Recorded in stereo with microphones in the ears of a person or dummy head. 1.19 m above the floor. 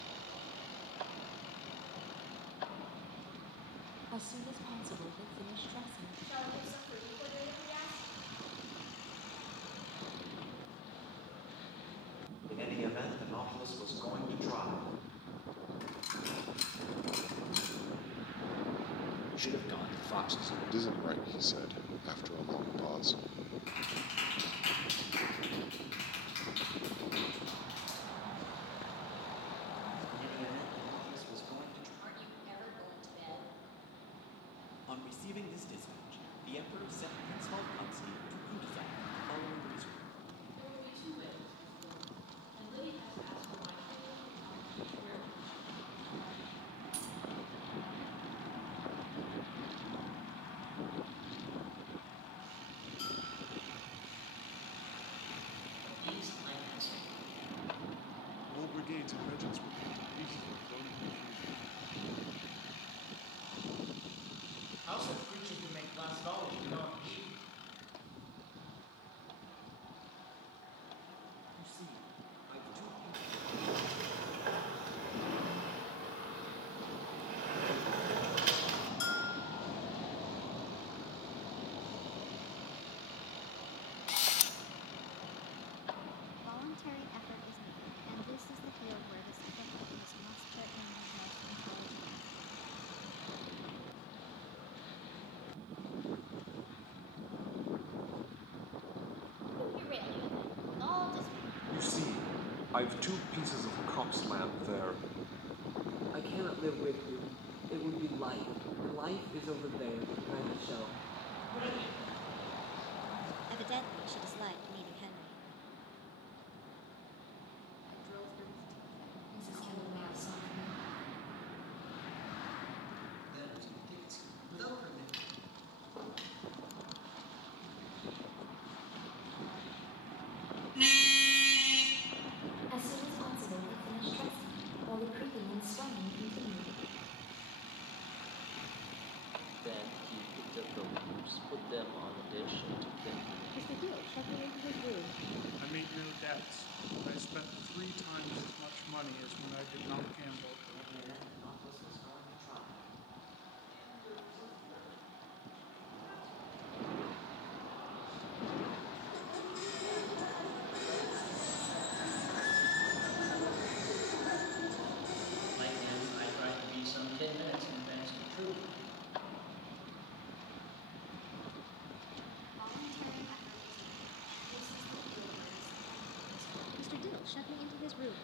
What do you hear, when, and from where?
4.1 s a woman speaking: 20° right (ahead or behind), 1.2 m
6.2 s a woman speaking: 40° left (ahead or behind), 5.5 m
12.5 s a man speaking: 10° left (ahead or behind), 5.5 m
15.8 s a dropped coin: 50° left (ahead or behind), 2 m
19.3 s a man speaking: 25° left (ahead or behind), 1.8 m
20.7 s a man speaking: 25° left (ahead or behind), 0.5 m
23.7 s a clap: 40° left (ahead or behind), 6.5 m
30.1 s a man speaking: 45° right (ahead or behind), 2 m
32.0 s a woman speaking: 50° right (ahead or behind), 6 m
34.9 s a man speaking: 40° left (ahead or behind), 2 m
40.5 s a woman speaking: 10° right (ahead or behind), 9 m
46.9 s keys jangling: 65° right (ahead or behind), 1.8 m
53.0 s a bell: 35° left (ahead or behind), 6 m
55.8 s a man speaking: 15° right (ahead or behind), 7 m
58.5 s a man speaking: 45° left (ahead or behind), 0.8 m
64.9 s a man speaking: centre (ahead or behind), 5 m
71.6 s a man speaking: 60° right (ahead or behind), 1.4 m
73.1 s a sliding door: 40° right (ahead or behind), 1.1 m
79.0 s a bell: 75° left (ahead or behind), 2 m
84.1 s a camera shutter: 40° left (ahead or behind), 0.6 m
86.4 s a woman speaking: 70° left (ahead or behind), 0.5 m
99.6 s a woman speaking: 35° right (ahead or behind), 2 m
101.7 s a man speaking: 15° right (ahead or behind), 1.1 m
106.1 s a man speaking: 10° right (ahead or behind), 1.1 m
111.5 s a man speaking: 40° right (ahead or behind), 10 m
113.5 s a woman speaking: 35° right (ahead or behind), 0.6 m
117.9 s a woman speaking: 75° left (ahead or behind), 2.5 m
119.3 s a woman speaking: 5° left (ahead or behind), 6 m
123.2 s a man speaking: 75° right (ahead or behind), 6.5 m
125.1 s tapping: 5° right (ahead or behind), 4.5 m
130.8 s a car horn: 5° right (ahead or behind), 5.5 m
132.7 s a woman speaking: 10° left (ahead or behind), 6 m
139.6 s a man speaking: 10° right (ahead or behind), 1.4 m
143.6 s a woman speaking: 35° left (ahead or behind), 0.6 m
145.6 s a man speaking: 60° left (ahead or behind), 1.3 m
150.7 s a man speaking: 10° right (ahead or behind), 8 m
153.7 s a woman speaking: 70° left (ahead or behind), 5.5 m
158.9 s a squeak: 70° left (ahead or behind), 2 m
165.6 s a man speaking: 60° right (ahead or behind), 6 m
172.5 s a woman speaking: 85° right, 4 m
176.8 s a woman speaking: 55° left (ahead or behind), 0.5 m